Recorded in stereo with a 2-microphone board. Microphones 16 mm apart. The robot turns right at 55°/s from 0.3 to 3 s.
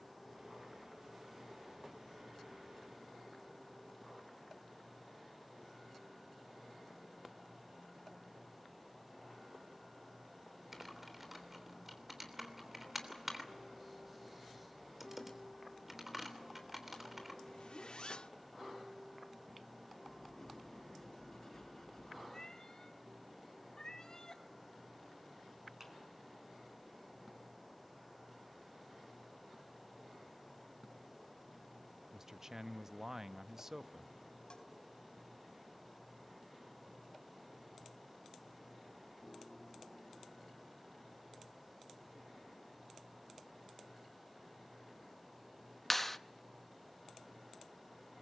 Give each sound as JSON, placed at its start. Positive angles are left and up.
{"t": 10.7, "sound": "typing on a keyboard", "side_deg": -10, "distance_m": 3.0}
{"t": 17.5, "sound": "a zipper", "side_deg": 60, "distance_m": 0.5}
{"t": 20.1, "sound": "writing", "side_deg": 20, "distance_m": 5.5}
{"t": 22.3, "sound": "a cat meowing", "side_deg": 40, "distance_m": 1.7}
{"t": 25.8, "sound": "a clap", "side_deg": -25, "distance_m": 5.0}
{"t": 32.1, "sound": "a man speaking", "side_deg": -20, "distance_m": 0.5}
{"t": 34.5, "sound": "a bell", "side_deg": 60, "distance_m": 3.5}
{"t": 39.2, "sound": "a piano", "side_deg": 55, "distance_m": 1.2}
{"t": 45.9, "sound": "a clap", "side_deg": 20, "distance_m": 0.7}